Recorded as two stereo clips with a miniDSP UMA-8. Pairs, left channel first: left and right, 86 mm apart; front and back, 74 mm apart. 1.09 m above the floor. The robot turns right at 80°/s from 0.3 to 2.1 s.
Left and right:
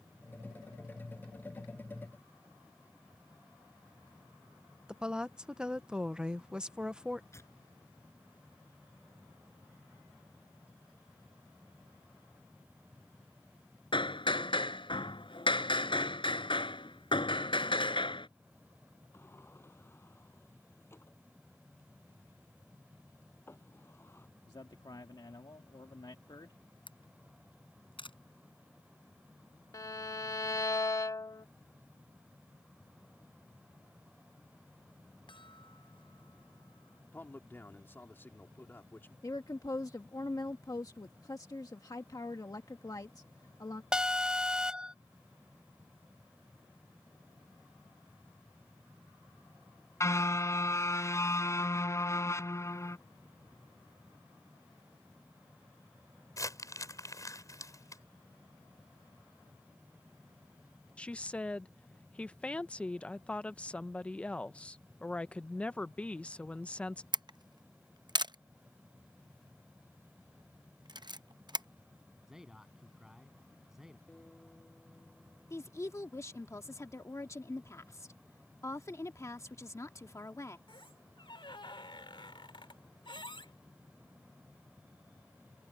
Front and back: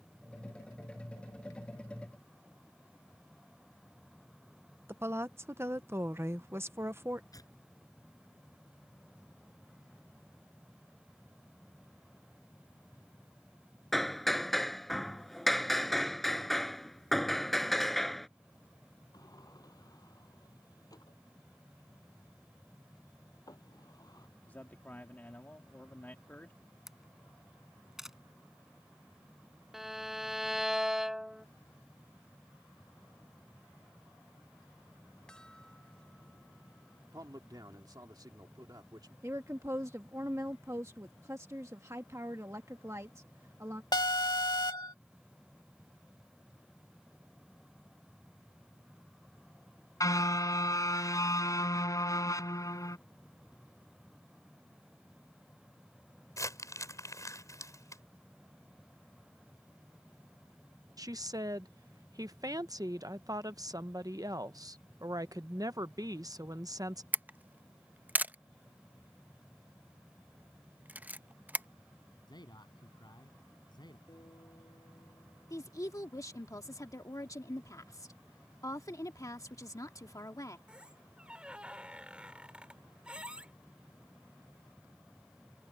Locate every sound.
4.9 s a woman speaking: 165° right
7.3 s tearing paper: 35° left
13.9 s hammering: 90° left
19.1 s a sliding door: 30° left
24.5 s a man speaking: 65° left
26.9 s a camera shutter: 95° left
29.7 s a violin: 100° left
35.3 s a chime: 80° left
37.1 s a man speaking: 155° left
39.2 s a woman speaking: 135° left
43.9 s an alarm: 10° right
50.0 s a car horn: 35° left
56.4 s crumpling: 45° left
61.0 s a woman speaking: 165° left
67.1 s a camera shutter: 115° right
72.3 s a man speaking: 5° right
74.1 s a guitar: 20° left
75.5 s a woman speaking: 40° left
80.7 s a squeak: 105° left